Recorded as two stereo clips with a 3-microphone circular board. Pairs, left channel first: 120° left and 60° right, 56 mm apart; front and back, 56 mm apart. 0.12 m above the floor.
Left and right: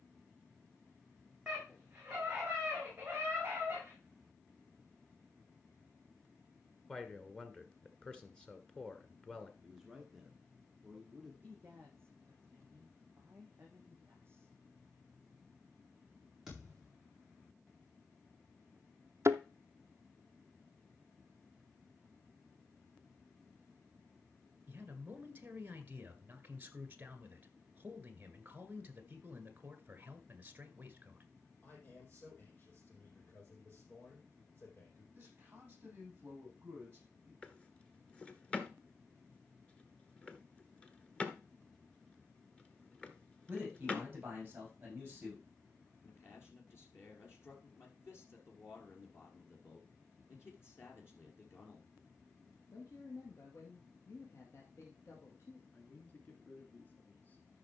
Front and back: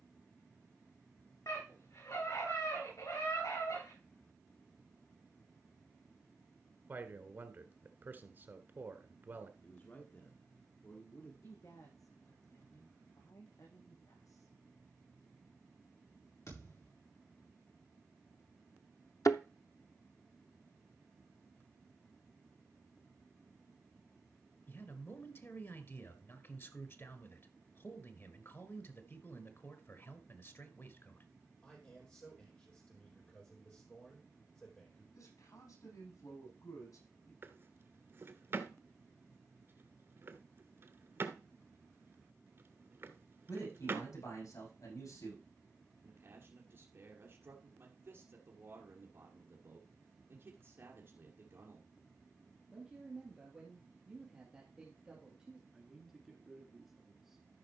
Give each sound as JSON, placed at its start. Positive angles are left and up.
{"t": 1.5, "sound": "a scream", "azimuth_deg": 20, "distance_m": 6.0}
{"t": 6.9, "sound": "a man speaking", "azimuth_deg": 180, "distance_m": 1.2}
{"t": 9.6, "sound": "a man speaking", "azimuth_deg": 20, "distance_m": 1.5}
{"t": 11.4, "sound": "a woman speaking", "azimuth_deg": -15, "distance_m": 7.5}
{"t": 16.5, "sound": "a thud", "azimuth_deg": 20, "distance_m": 6.5}
{"t": 19.2, "sound": "a thud", "azimuth_deg": -25, "distance_m": 0.6}
{"t": 24.7, "sound": "a man speaking", "azimuth_deg": -15, "distance_m": 1.5}
{"t": 31.6, "sound": "a man speaking", "azimuth_deg": 65, "distance_m": 5.0}
{"t": 35.1, "sound": "a man speaking", "azimuth_deg": 0, "distance_m": 6.0}
{"t": 37.4, "sound": "a drawer", "azimuth_deg": 180, "distance_m": 1.1}
{"t": 43.5, "sound": "a man speaking", "azimuth_deg": 0, "distance_m": 7.0}
{"t": 46.0, "sound": "a man speaking", "azimuth_deg": 145, "distance_m": 2.5}
{"t": 52.7, "sound": "a man speaking", "azimuth_deg": 105, "distance_m": 2.5}
{"t": 55.7, "sound": "a man speaking", "azimuth_deg": 95, "distance_m": 1.7}